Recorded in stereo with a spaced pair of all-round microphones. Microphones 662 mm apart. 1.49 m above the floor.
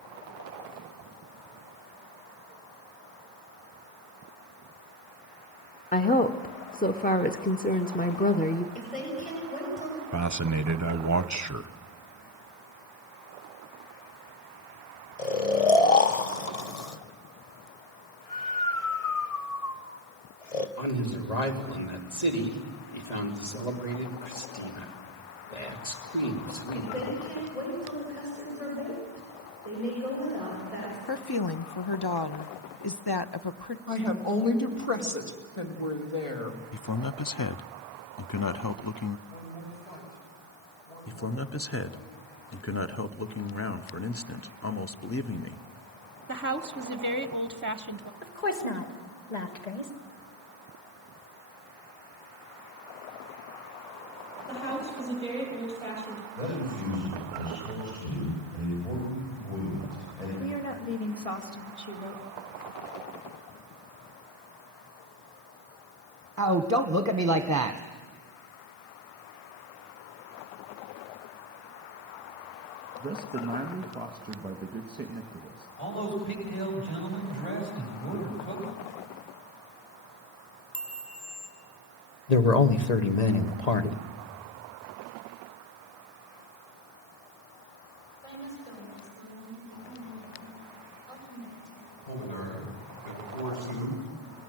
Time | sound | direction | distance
5.9 | a woman speaking | 15° left (ahead or behind) | 0.8 m
8.8 | a woman speaking | 10° left (ahead or behind) | 7 m
10.1 | a man speaking | 25° right (ahead or behind) | 0.8 m
15.2 | snoring | 60° left (ahead or behind) | 1.2 m
20.8 | a man speaking | 75° left (ahead or behind) | 3.5 m
26.8 | a woman speaking | 55° left (ahead or behind) | 7.5 m
31.1 | a woman speaking | 35° left (ahead or behind) | 0.9 m
33.9 | a woman speaking | 50° left (ahead or behind) | 3 m
36.7 | a man speaking | 35° left (ahead or behind) | 0.6 m
39.3 | a woman speaking | 60° left (ahead or behind) | 9 m
41.1 | a man speaking | 20° left (ahead or behind) | 1.0 m
46.3 | a woman speaking | 30° right (ahead or behind) | 0.9 m
48.2 | a woman speaking | 80° left | 2 m
54.5 | a woman speaking | 5° left (ahead or behind) | 9.5 m
56.4 | a man speaking | 65° left (ahead or behind) | 8.5 m
60.4 | a woman speaking | 55° left (ahead or behind) | 3 m
66.4 | a man speaking | 25° right (ahead or behind) | 1.2 m
73.0 | a man speaking | 15° right (ahead or behind) | 1.6 m
75.8 | a man speaking | 15° left (ahead or behind) | 9 m
80.7 | a chime | 70° left (ahead or behind) | 3.5 m
82.3 | a man speaking | 75° left (ahead or behind) | 1.3 m
88.2 | a woman speaking | 50° left (ahead or behind) | 5.5 m
92.1 | a man speaking | 75° left (ahead or behind) | 9.5 m